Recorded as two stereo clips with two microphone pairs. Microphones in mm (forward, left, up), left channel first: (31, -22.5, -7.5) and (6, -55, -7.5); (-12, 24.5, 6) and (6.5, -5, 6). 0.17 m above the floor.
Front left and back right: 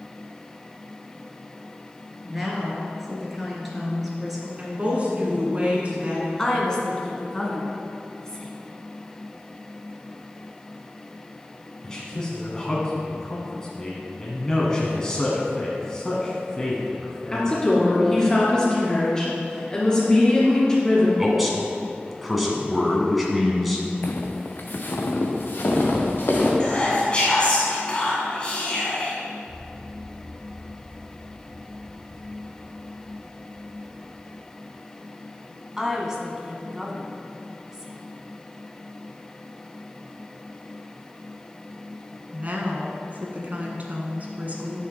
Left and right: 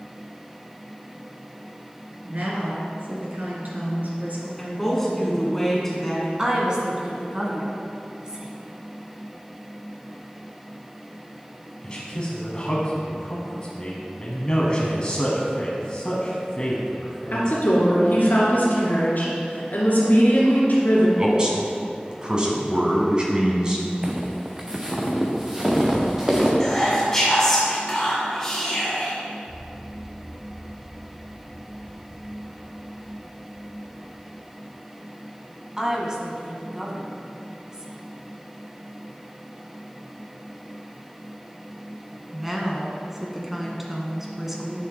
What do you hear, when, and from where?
2.2 s a woman speaking: 40° right, 2.5 m
4.6 s a woman speaking: 165° right, 2 m
6.4 s a woman speaking: 10° right, 1.7 m
11.8 s a man speaking: 105° left, 1.3 m
17.3 s a woman speaking: 120° left, 2.5 m
21.2 s a man speaking: 40° right, 1.6 m
24.0 s footsteps: 10° left, 1.0 m; by 26.5 s 15° left, 2.5 m
26.6 s whispering: 60° left, 1.7 m
29.5 s an explosion: 60° left, 1.5 m
35.8 s a woman speaking: 80° right, 1.2 m
42.3 s a woman speaking: 140° right, 1.4 m